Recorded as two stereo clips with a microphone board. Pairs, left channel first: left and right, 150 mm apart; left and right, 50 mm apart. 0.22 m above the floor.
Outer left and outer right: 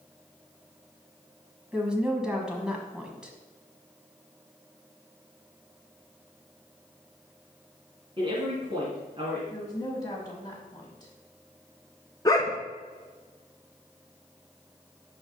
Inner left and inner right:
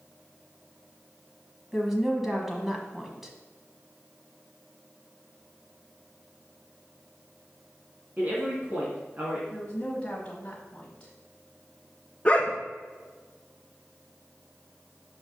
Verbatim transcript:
There was no doubt on that point. At every point, our... There was no doubt on that point.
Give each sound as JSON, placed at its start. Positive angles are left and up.
{"t": 1.7, "sound": "a woman speaking", "side_deg": -5, "distance_m": 1.3}
{"t": 8.2, "sound": "a man speaking", "side_deg": -35, "distance_m": 2.0}
{"t": 9.5, "sound": "a woman speaking", "side_deg": 25, "distance_m": 1.2}
{"t": 12.2, "sound": "a dog barking", "side_deg": 25, "distance_m": 1.0}